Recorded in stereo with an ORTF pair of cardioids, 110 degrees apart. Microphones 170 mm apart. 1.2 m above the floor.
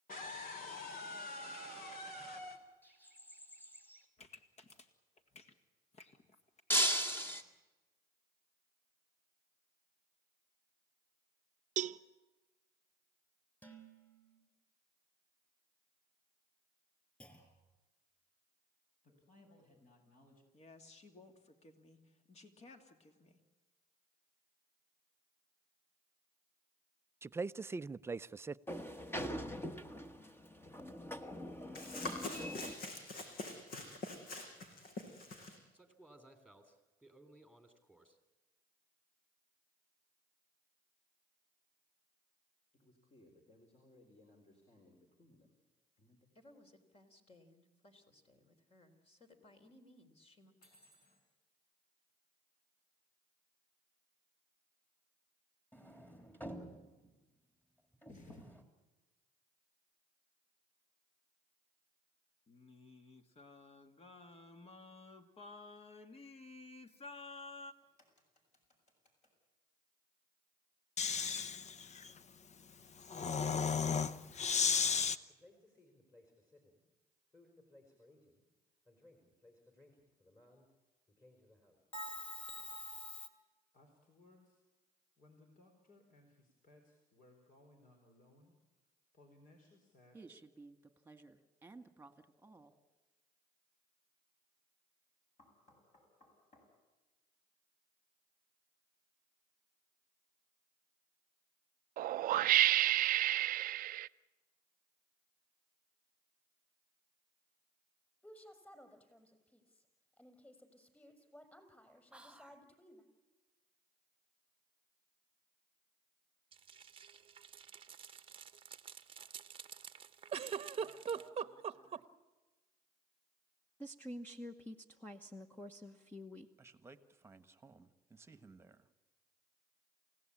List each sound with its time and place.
0.1 s a scream: 55° left, 3.5 m; by 2.6 s 65° left, 5 m
2.8 s a bird: 10° left, 3.5 m
4.2 s a pop: 40° left, 1.9 m
6.7 s breaking glass: 15° left, 1.9 m
11.8 s a cowbell: 45° right, 0.8 m
13.6 s dishes clattering: 10° left, 3 m
17.2 s a clunk: 10° left, 5.5 m
19.0 s a man speaking: 55° left, 7 m
20.5 s a woman speaking: 40° left, 2.5 m
27.2 s a man speaking: 15° right, 0.6 m
28.7 s a sliding door: 15° left, 1.3 m
31.8 s running footsteps: 65° left, 5 m
35.7 s a man speaking: 5° left, 3 m
42.7 s a man speaking: 40° left, 4.5 m
46.4 s a woman speaking: 40° left, 3.5 m
50.6 s cutlery clinking: 70° left, 7 m
55.7 s a sliding door: 10° left, 3 m
58.1 s a thud: 50° left, 5 m
62.5 s singing: 35° left, 1.7 m
67.8 s a crack: 45° left, 7 m
71.0 s snoring: 45° left, 0.9 m
75.3 s a man speaking: 20° left, 4.5 m
81.9 s a bell: 35° left, 2.5 m
83.7 s a man speaking: 55° left, 4.5 m
90.1 s a woman speaking: 10° right, 1.8 m
95.4 s knocking: 45° left, 8.5 m
102.0 s a whoosh: 60° right, 0.5 m
108.2 s a woman speaking: 10° left, 6 m
112.1 s whispering: 5° right, 1.2 m
116.5 s frying: 30° right, 0.9 m
120.3 s a giggle: 35° right, 1.0 m
123.8 s a woman speaking: 10° left, 1.1 m
126.6 s a man speaking: 15° right, 1.4 m